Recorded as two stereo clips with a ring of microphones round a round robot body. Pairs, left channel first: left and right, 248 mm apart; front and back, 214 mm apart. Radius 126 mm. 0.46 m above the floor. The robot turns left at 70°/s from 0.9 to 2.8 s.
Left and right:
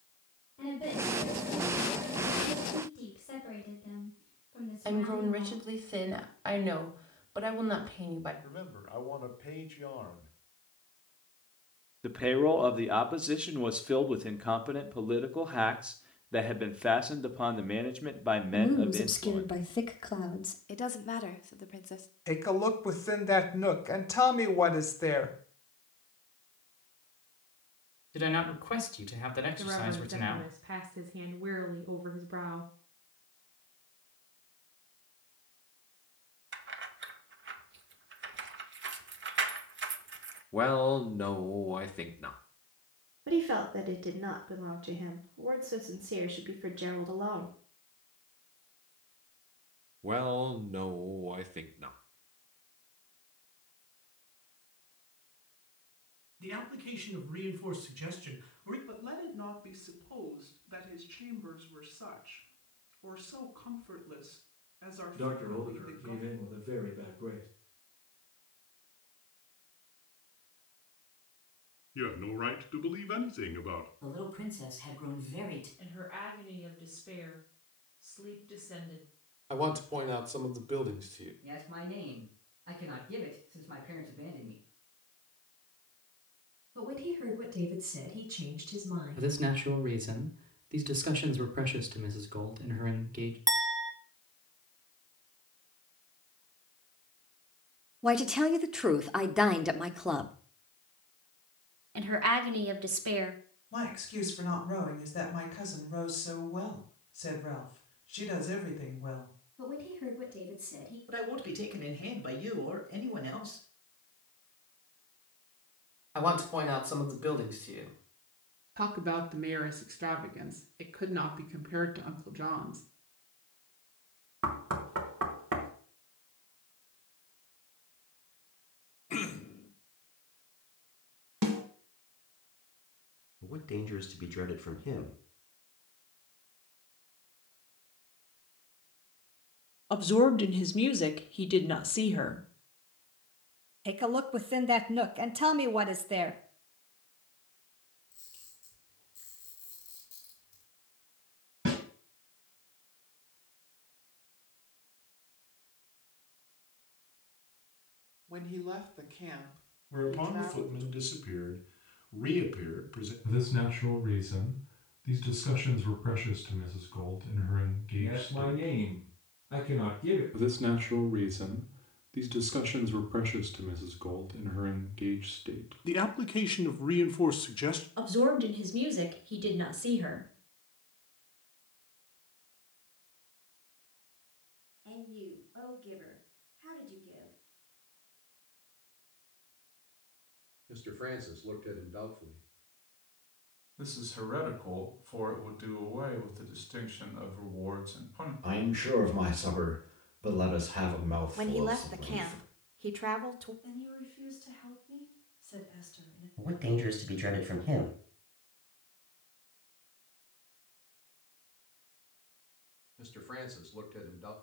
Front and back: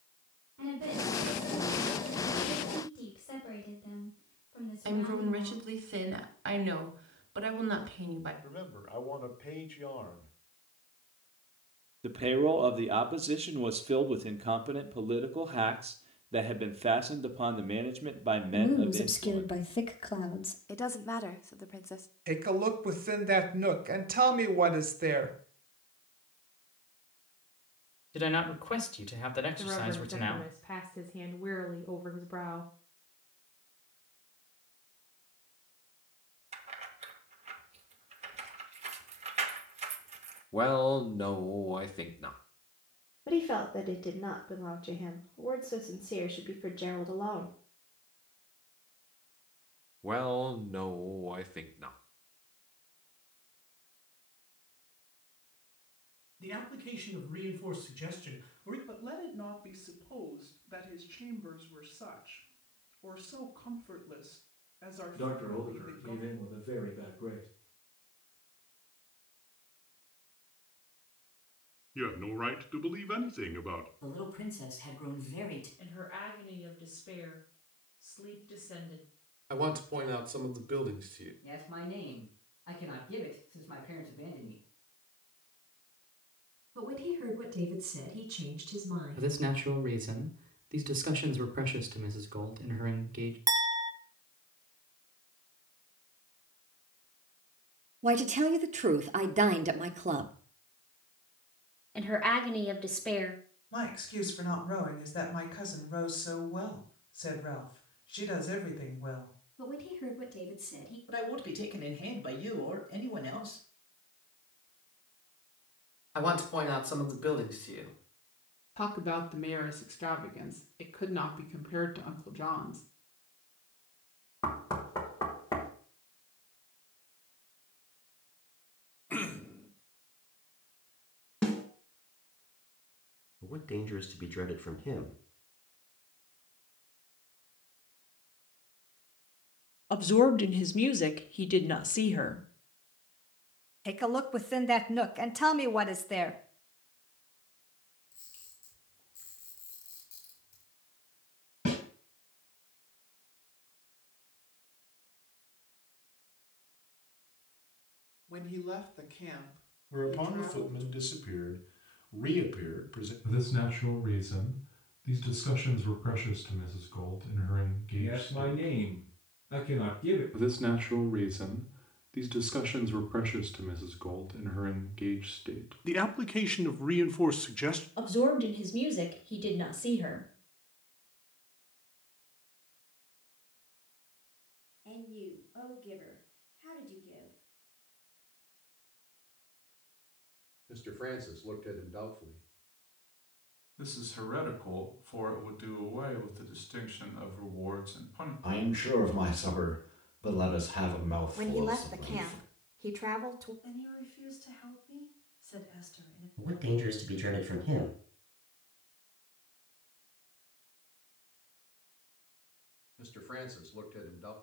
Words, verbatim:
and a bit eight feet deep separated them from the surrounding I'm grown wall. wretchedly thin, I know, but I will not pain you by... Remember, I want a page yarn. The payroll of the opposition was filled with incompetent political hacks that had been fastened upon the management by men of influence. The moon was obscured by thick clouds. It doesn't matter, said the princess. Take a look within that nook and tell me what is there. Did I not request you to have that exercise written out? Decimus passed his hand wearily over his brow. Well, no, I think not. But he felt that it did not belong to him. Words so sincere should be for Gerald alone. Well, no, I think not. The application of reinforced suggestion, but let it not be supposed that his chambers were such, or so comfortless, as our Doctor Oldacre came in with a very bad grade. You have no right to believe anything about... The little princess had grown very... In her agony of despair, sleep descended. I want to point out some of the buildings to you. Yes, my name. I cannot give it, since my parents abandoned me. But when he heard what David said, he changed his mind. For this natural reason, these discussions were precious to Missus Gold in her engagement. Why, to tell you the truth, I dined at my club. In her agony of despair. My excuse for not rowing is that my cousin rows so well, said Ralph. She does everything well. But when he heard what David said, he... But I won't be taken in hand by you or anyone else. I want to point out some of the buildings to you. Talk about the mayor's extravagance. It could not be compared to Uncle John's. What danger is to be dreaded from him? Absorbed in his music, he did not see her. Take a look within that nook and tell me what is there. When he left the camp, whereupon the footman disappeared, reappeared, present. For this natural reason, these discussions were precious to Missus Gold in her engaged Yes, state. My name. I cannot give it. For this natural reason, these discussions were precious to Missus Gold in her engaged state. The application of reinforced suggestion. Absorbed in his music, he did not see her. And you, oh giver, how did you give? Mister Francis looked at him doubtfully. This is heretical, for it would do away with the distinction of rewards and punishment. I am sure of my supper, but let us have a mouthful. When he left the camp, he traveled to... And you refused to help me? Said Esther. In a... What danger is to be dreaded from him? Mister Francis looked at him doubtfully.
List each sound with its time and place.
0.6 s a woman speaking: 160° left, 5 m; by 5.7 s 25° left, 5 m
4.8 s a woman speaking: 160° right, 1.8 m
8.4 s a man speaking: 40° left, 2 m
12.0 s a man speaking: 170° right, 0.8 m
18.5 s a woman speaking: 40° left, 1.2 m
20.7 s a woman speaking: 65° left, 0.8 m
22.3 s a woman speaking: 165° left, 1.1 m
28.1 s a man speaking: 50° left, 2.0 m
29.6 s a woman speaking: 80° right, 0.9 m
36.5 s keys jangling: 125° right, 0.7 m
40.5 s a man speaking: 20° left, 0.9 m
43.3 s a woman speaking: 70° right, 1.0 m
50.0 s a man speaking: 100° right, 0.7 m
56.4 s a man speaking: 70° right, 5 m
58.9 s a woman speaking: 75° right, 5.5 m
65.2 s a man speaking: 30° right, 3.5 m
72.0 s a man speaking: 80° left, 1.6 m
74.0 s a man speaking: 10° left, 7 m
75.8 s a woman speaking: 5° right, 4 m
79.5 s a man speaking: 145° right, 1.8 m
81.4 s a man speaking: 35° right, 4 m
86.8 s a woman speaking: 145° right, 4.5 m
89.2 s a man speaking: 135° right, 1.7 m
93.5 s a clink: 140° right, 0.6 m
98.0 s a woman speaking: 175° right, 0.9 m
102.0 s a woman speaking: 85° right, 1.5 m
103.7 s a woman speaking: 30° left, 5.5 m
109.6 s a woman speaking: 5° right, 7.5 m
111.1 s a man speaking: 35° right, 3.5 m
116.2 s a man speaking: 5° right, 4 m
118.8 s a woman speaking: 50° right, 1.1 m
124.4 s knocking: 70° right, 1.4 m
129.1 s throat clearing: 75° left, 0.9 m
131.4 s a snare drum: 85° right, 1.5 m
133.4 s a man speaking: 65° left, 1.7 m
139.9 s a woman speaking: 30° left, 0.9 m
143.8 s a woman speaking: 90° right, 0.7 m
148.1 s a camera shutter: 40° left, 7.5 m
151.7 s a snare drum: 50° right, 6 m
158.3 s a woman speaking: 25° right, 2 m
159.9 s a man speaking: 35° left, 3.5 m
163.2 s a man speaking: 30° left, 6 m
168.0 s a man speaking: 40° left, 7.5 m
170.3 s a man speaking: 100° right, 1.3 m
175.8 s a man speaking: 75° left, 0.8 m
178.0 s a woman speaking: 60° right, 3 m
184.8 s a woman speaking: 50° right, 5.5 m
190.7 s a man speaking: 90° right, 1.8 m
193.8 s a man speaking: 10° right, 4 m
198.4 s a man speaking: 35° right, 2.5 m
201.3 s a woman speaking: 110° right, 1.5 m
203.6 s a woman speaking: 20° left, 6 m
206.4 s a man speaking: 140° right, 4 m
213.0 s a man speaking: straight ahead, 3.5 m